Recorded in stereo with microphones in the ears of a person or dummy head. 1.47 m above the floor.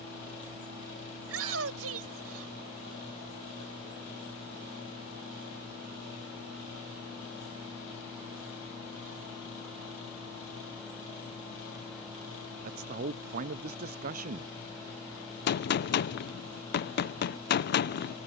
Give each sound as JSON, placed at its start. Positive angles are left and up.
{"t": 1.2, "sound": "a shout", "side_deg": -80}
{"t": 12.6, "sound": "a man speaking", "side_deg": -55}
{"t": 15.5, "sound": "a gunshot", "side_deg": 50}